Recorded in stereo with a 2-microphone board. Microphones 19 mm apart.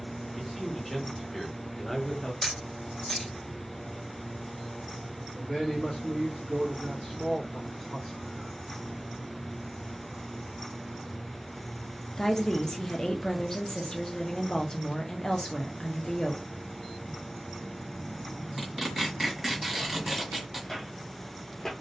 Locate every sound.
0.3 s a man speaking: 10° left (ahead or behind), 1.5 m; by 2.3 s 20° left (ahead or behind), 0.8 m
2.4 s a camera shutter: 5° left (ahead or behind), 0.9 m
5.3 s a man speaking: 15° left (ahead or behind), 1.0 m
12.2 s a woman speaking: 35° left (ahead or behind), 0.6 m
18.6 s tearing paper: 10° right (ahead or behind), 1.4 m
20.7 s footsteps: 15° left (ahead or behind), 1.2 m; by 21.7 s 35° left (ahead or behind), 0.8 m